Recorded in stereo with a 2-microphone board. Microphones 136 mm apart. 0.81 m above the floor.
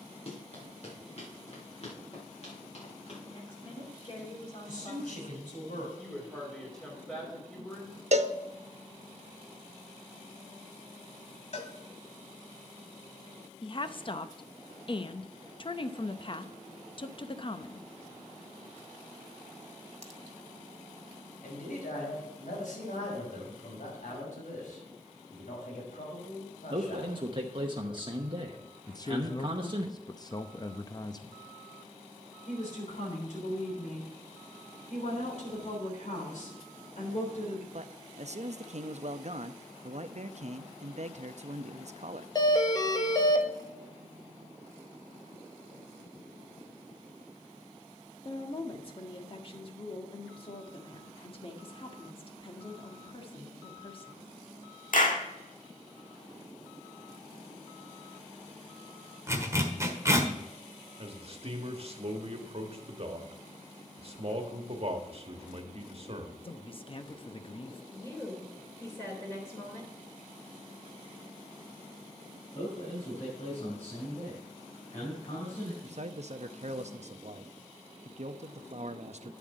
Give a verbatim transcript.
Some chickens will work. You would hardly attempt that if you were in. He half stopped and, turning from the path, took to the common. Indeed, I've never seen either of them from that hour to this. You do not think it probable? Those weddings will take place on the same day. And the Coniston? But self-advertisement. He was too cunning to believe me. He went out to the public house and looked at it. But as soon as the king was well gone, the white bear came and begged her to undo his collar. There are moments when the affections rule and absorb the man, and to make his happiness dependent on person or person. As the steamer slowly approached the dock, a small group of officers might be discerned. Oh, he scampered for the grief. You, he said the next moment. Both weddings will take place on the same day. And Coniston, beside this utter carelessness of life, the guilt of the flower master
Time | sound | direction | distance
0.3 | running footsteps | 45° left (ahead or behind) | 4.5 m
3.2 | a woman speaking | 45° left (ahead or behind) | 3 m
4.7 | a man speaking | 80° left | 4.5 m
6.0 | a woman speaking | 15° left (ahead or behind) | 3.5 m
8.1 | a cowbell | 55° right (ahead or behind) | 0.6 m
11.5 | a cowbell | 55° left (ahead or behind) | 1.4 m
13.6 | a woman speaking | 40° left (ahead or behind) | 0.6 m
20.0 | a pop | 45° right (ahead or behind) | 1.1 m
21.4 | a man speaking | 75° left (ahead or behind) | 5.5 m
26.7 | a man speaking | 35° right (ahead or behind) | 0.9 m
28.9 | a man speaking | 30° left (ahead or behind) | 0.5 m
32.5 | a woman speaking | 65° left (ahead or behind) | 3.5 m
37.7 | a man speaking | 55° right (ahead or behind) | 0.6 m
42.4 | a doorbell | 30° left (ahead or behind) | 1.0 m
48.2 | a woman speaking | 40° left (ahead or behind) | 1.4 m
54.9 | a clap | 75° left (ahead or behind) | 1.6 m
59.3 | a zipper | 20° right (ahead or behind) | 1.4 m
61.0 | a man speaking | 45° right (ahead or behind) | 1.4 m
66.4 | a man speaking | 40° left (ahead or behind) | 0.7 m
67.9 | a woman speaking | 20° left (ahead or behind) | 3 m
72.5 | a man speaking | 60° left (ahead or behind) | 4.5 m
75.8 | a man speaking | 55° right (ahead or behind) | 0.5 m